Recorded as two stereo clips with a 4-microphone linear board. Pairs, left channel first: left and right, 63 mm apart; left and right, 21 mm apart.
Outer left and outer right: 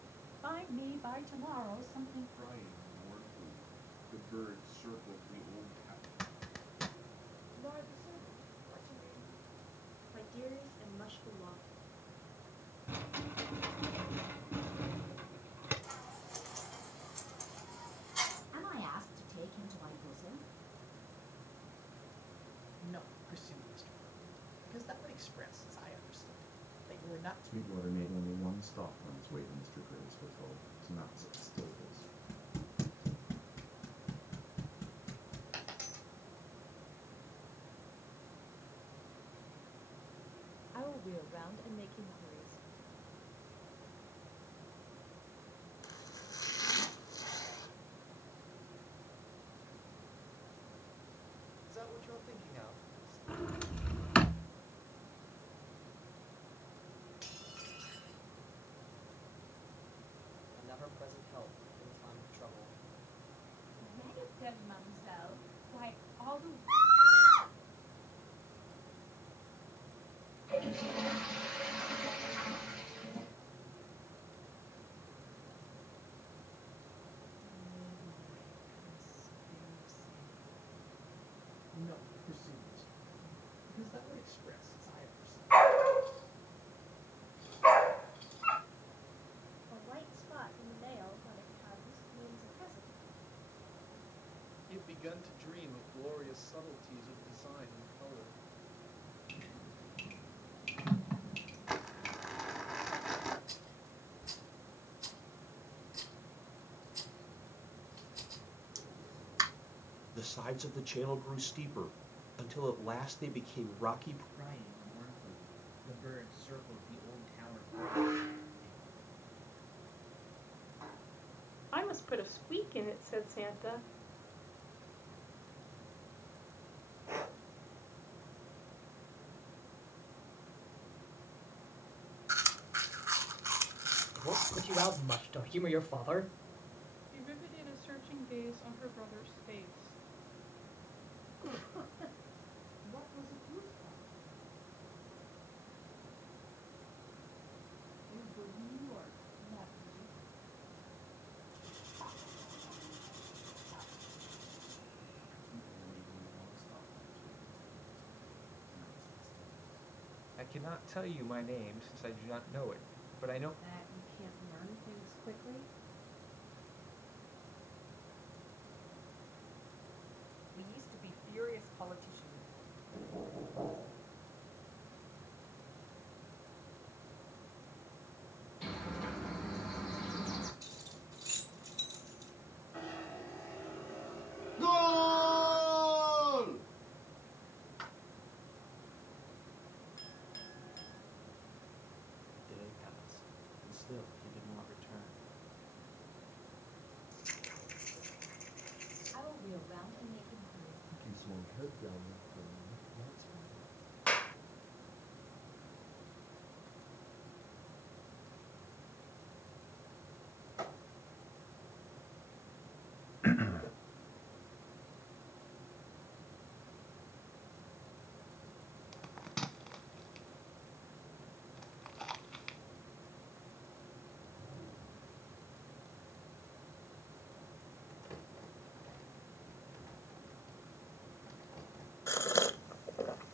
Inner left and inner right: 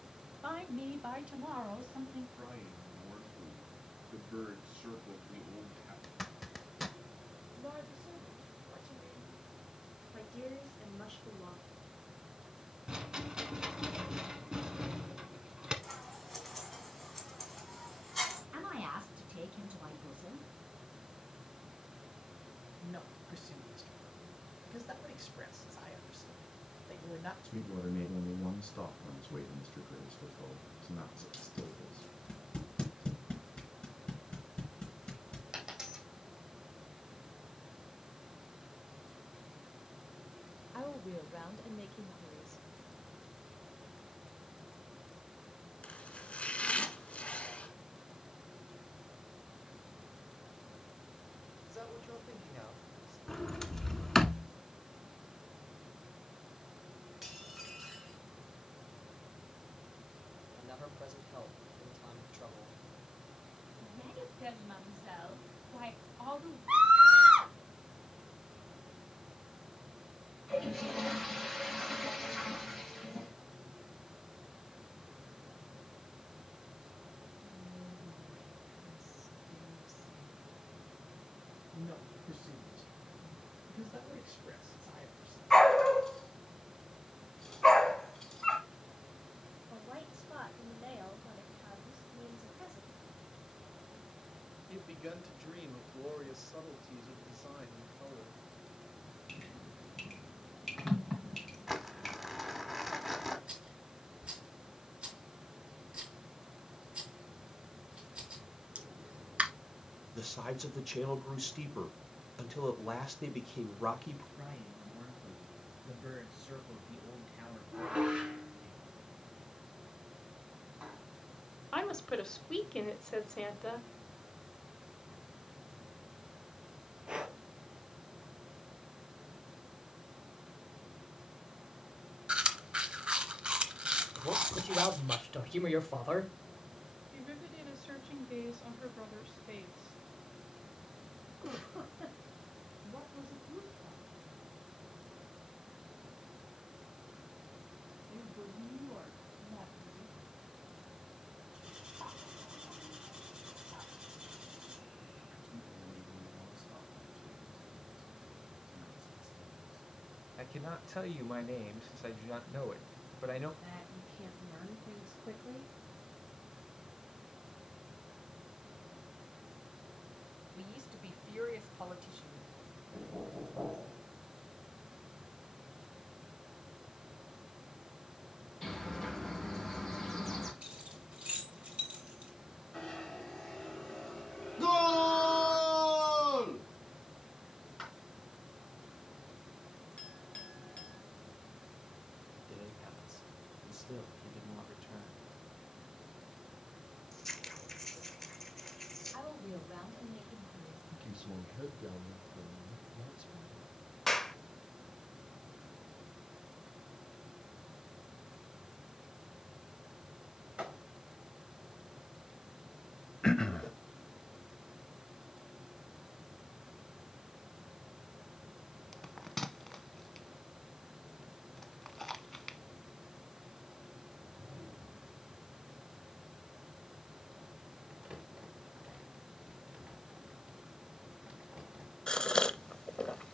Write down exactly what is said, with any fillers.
Find me by tomorrow something. Crying mournfully, the birds circled the old cabin. Lord the servant, what's your name? My dearest and much beloved. Am I asked to take him to my bosom? No, pursued Mister Burton, because that would express, as I understood, that you were not... Sweetwater made only one stop on his way to Mister Gray's foothold, to not sit still his. I will wheel round and make inquiries. Is that what you're thinking of? An ever-present help in time of trouble. Registered, mademoiselle. Why, all the... No, pursued Mister Burton, because that would express, as I understood. A white spot in the mail when it comes means a present. You've begun to dream of glorious subtleties of design and color. The sides of the channel grew steeper, until at last they became rocky. Crying mournfully, the birds circled the old tower. I must put a squeak in it, said Santa. It won't put you out much to humor your father. He riveted a searching gaze on her brother's face. What was it you thought? In good New York, naturally. I cannot tell you my name since I do not know it, but I know that you can't learn things quickly. We used to be furious politicians. Goal! The day passed, and still he did not return. I will wheel round and make inquiries. He swung head downward for a moment, not smiling.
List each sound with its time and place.
0.4 s a woman speaking: 35° right (ahead or behind), 1.3 m; by 2.2 s 70° right (ahead or behind), 2 m
2.4 s a man speaking: 65° right (ahead or behind), 5 m
6.0 s a zipper: 5° left (ahead or behind), 0.7 m
7.5 s a woman speaking: 30° right (ahead or behind), 1.5 m
10.1 s a woman speaking: 10° left (ahead or behind), 5 m
12.9 s a rattle: 35° right (ahead or behind), 1.2 m
15.8 s scissors: 5° left (ahead or behind), 2 m
18.5 s a woman speaking: 70° right (ahead or behind), 3 m
22.8 s a man speaking: 5° right (ahead or behind), 2 m
27.4 s a man speaking: 50° left (ahead or behind), 3.5 m
31.3 s tape being pulled: 45° left (ahead or behind), 4 m
35.5 s a dropped coin: 30° right (ahead or behind), 3 m
40.7 s a woman speaking: 25° left (ahead or behind), 0.9 m
45.8 s chopping: 80° left, 1.2 m
51.7 s a man speaking: 5° right (ahead or behind), 1.3 m
53.3 s a sliding door: 15° left (ahead or behind), 0.8 m
57.2 s dishes clattering: 5° right (ahead or behind), 3 m
60.5 s a man speaking: 35° right (ahead or behind), 1.3 m
63.8 s a woman speaking: 55° right (ahead or behind), 2.5 m
66.7 s a scream: 70° right (ahead or behind), 2.5 m
70.5 s a toilet flushing: 5° right (ahead or behind), 3 m
77.3 s whispering: centre (ahead or behind), 1.4 m
81.7 s a man speaking: 65° right (ahead or behind), 3 m
85.5 s a dog barking: 25° left (ahead or behind), 1.3 m
89.7 s a woman speaking: 40° right (ahead or behind), 4.5 m
94.7 s a man speaking: 5° right (ahead or behind), 1.0 m
99.3 s dripping: 10° left (ahead or behind), 3.5 m
101.7 s crumpling: 10° right (ahead or behind), 1.2 m
103.5 s a rattle: 60° right (ahead or behind), 5.5 m
108.8 s a pop: 75° right (ahead or behind), 0.8 m
110.2 s a man speaking: centre (ahead or behind), 1.2 m
114.3 s a man speaking: 15° right (ahead or behind), 3 m
117.7 s dishes clattering: 50° right (ahead or behind), 2.5 m
121.7 s a woman speaking: 35° left (ahead or behind), 1.1 m
127.1 s breathing: 45° right (ahead or behind), 1.1 m
132.3 s chewing: 45° right (ahead or behind), 0.8 m
134.2 s a man speaking: 15° left (ahead or behind), 1.2 m
137.1 s a woman speaking: 20° right (ahead or behind), 1.2 m
141.4 s a giggle: 30° right (ahead or behind), 2 m
142.8 s a woman speaking: 70° right (ahead or behind), 3 m
148.1 s a woman speaking: 50° right (ahead or behind), 3 m
151.5 s cutlery clinking: 45° right (ahead or behind), 4.5 m
155.4 s a man speaking: 35° right (ahead or behind), 4.5 m
160.4 s a man speaking: 5° left (ahead or behind), 1.0 m
163.6 s a woman speaking: 30° right (ahead or behind), 1.6 m
170.6 s a woman speaking: 40° right (ahead or behind), 1.3 m
172.9 s knocking: 30° right (ahead or behind), 1.7 m
178.6 s a bird: 10° left (ahead or behind), 3.5 m
180.6 s keys jangling: 70° right (ahead or behind), 5.5 m
182.7 s a zipper: 30° left (ahead or behind), 4 m
184.6 s a shout: 25° left (ahead or behind), 3 m
187.8 s a clap: 5° left (ahead or behind), 4.5 m
190.0 s a clink: 55° left (ahead or behind), 3 m
192.3 s a man speaking: 20° right (ahead or behind), 1.3 m
197.1 s scissors: 15° left (ahead or behind), 1.0 m
199.1 s a woman speaking: 35° right (ahead or behind), 4 m
200.9 s a man speaking: 45° right (ahead or behind), 1.3 m
204.1 s a clap: 20° left (ahead or behind), 0.7 m
210.6 s a thud: 85° right, 3.5 m
213.2 s throat clearing: 35° left (ahead or behind), 0.5 m
218.9 s a bell: 10° left (ahead or behind), 0.6 m
224.2 s a whoosh: 80° right, 3.5 m
227.9 s crumpling: 65° right (ahead or behind), 5.5 m
232.1 s a gasp: 45° left (ahead or behind), 0.6 m